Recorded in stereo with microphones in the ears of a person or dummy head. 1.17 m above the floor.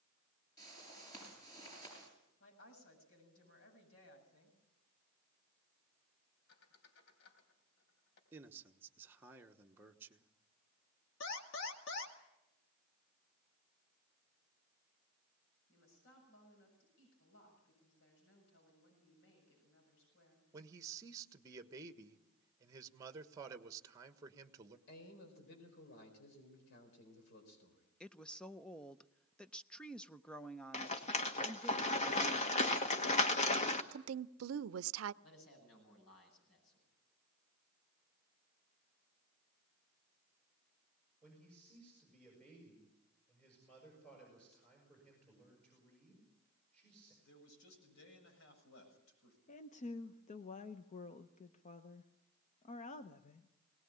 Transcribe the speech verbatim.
My eyesight's getting dimmer every day, I think. Innocence is higher than virtue. You must stop long enough to eat a lot, because there's no telling when he may get another square. When he ceased to be a baby, and his mother thought it was time for him to look... Aim of the biblical writers in recounting the flood story. It was so old that trees were growing on it. Something blue was tied... Let us have no more lies of that sort. When he ceased to be a baby, and his mother thought it was time for him to learn to read, she said... There was just a day and a half left to... Into the wide world, good father, or out of it.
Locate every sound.
0.6 s a whoosh: 25° left (ahead or behind), 8 m
2.4 s a woman speaking: 80° left, 7 m
6.5 s a squeak: 70° left (ahead or behind), 3.5 m
8.3 s a man speaking: 10° right (ahead or behind), 1.2 m
11.2 s an alarm: 75° left (ahead or behind), 2 m
15.7 s a woman speaking: 75° left (ahead or behind), 7.5 m
20.5 s a man speaking: 20° right (ahead or behind), 1.3 m
24.9 s a man speaking: 60° left (ahead or behind), 4.5 m
28.0 s a woman speaking: 10° left (ahead or behind), 0.5 m
30.7 s a rattle: 35° left (ahead or behind), 1.3 m
33.9 s a woman speaking: 85° right, 0.5 m
35.2 s a man speaking: 85° left, 9 m
41.2 s a man speaking: 10° left (ahead or behind), 7 m
47.2 s a man speaking: 75° left (ahead or behind), 7.5 m
49.5 s a woman speaking: 40° left (ahead or behind), 0.8 m